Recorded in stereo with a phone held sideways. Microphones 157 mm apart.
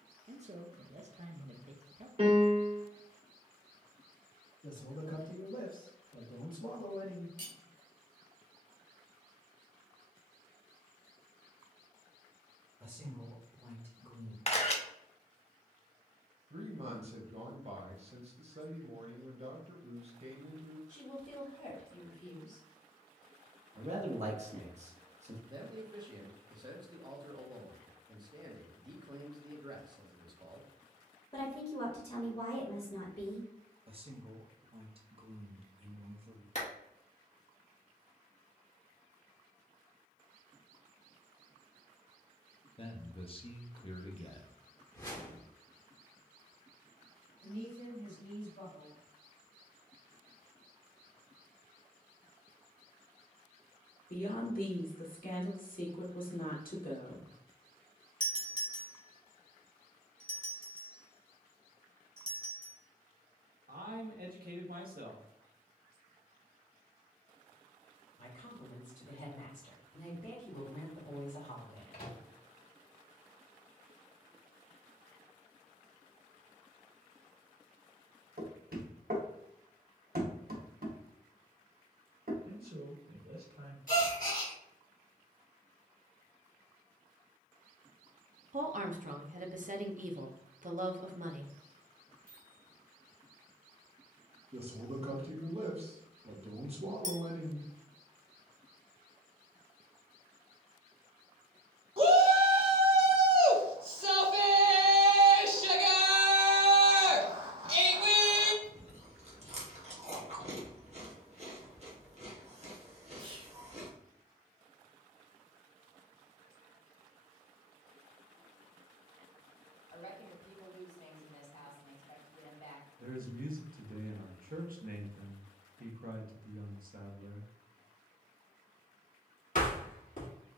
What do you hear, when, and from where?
0.3 s a man speaking: 50° right (ahead or behind), 0.6 m
2.2 s a piano: 40° right (ahead or behind), 1.0 m
4.6 s a man speaking: 65° left (ahead or behind), 1.2 m
7.4 s cutlery clinking: 75° left (ahead or behind), 1.7 m
12.8 s a man speaking: 15° right (ahead or behind), 1.3 m
14.5 s a camera shutter: 45° left (ahead or behind), 0.7 m
16.5 s a man speaking: 45° right (ahead or behind), 1.1 m
20.9 s a woman speaking: 50° left (ahead or behind), 2 m
23.8 s a man speaking: 50° right (ahead or behind), 1.1 m
25.5 s a man speaking: 30° right (ahead or behind), 1.0 m
31.3 s a woman speaking: 40° left (ahead or behind), 1.6 m
33.9 s a man speaking: 40° right (ahead or behind), 1.0 m
36.5 s a clap: 50° left (ahead or behind), 1.5 m
42.8 s a man speaking: 40° left (ahead or behind), 0.7 m
44.9 s a whoosh: 25° left (ahead or behind), 1.3 m
47.4 s a woman speaking: 60° left (ahead or behind), 2.0 m
54.1 s a woman speaking: 65° left (ahead or behind), 1.4 m
58.2 s a doorbell: 30° left (ahead or behind), 1.2 m
63.7 s a man speaking: 75° right (ahead or behind), 1.1 m
68.2 s a woman speaking: 55° left (ahead or behind), 2 m
71.9 s a microwave: 85° left, 1.5 m
78.4 s knocking: 80° right, 1.0 m
82.5 s a man speaking: 75° right (ahead or behind), 1.6 m
83.9 s a gasp: 60° left (ahead or behind), 1.8 m
88.5 s a woman speaking: 55° right (ahead or behind), 0.7 m
92.3 s a microwave: 65° right (ahead or behind), 1.6 m
94.5 s a man speaking: 40° right (ahead or behind), 1.3 m
97.0 s a clink: 50° right (ahead or behind), 0.9 m
102.0 s a shout: 45° right (ahead or behind), 1.1 m
108.6 s chewing: 45° right (ahead or behind), 1.1 m
113.2 s whispering: 35° right (ahead or behind), 1.0 m
119.9 s a woman speaking: 50° left (ahead or behind), 2 m
123.0 s a man speaking: 70° right (ahead or behind), 1.0 m
129.6 s a door slam: 55° left (ahead or behind), 1.7 m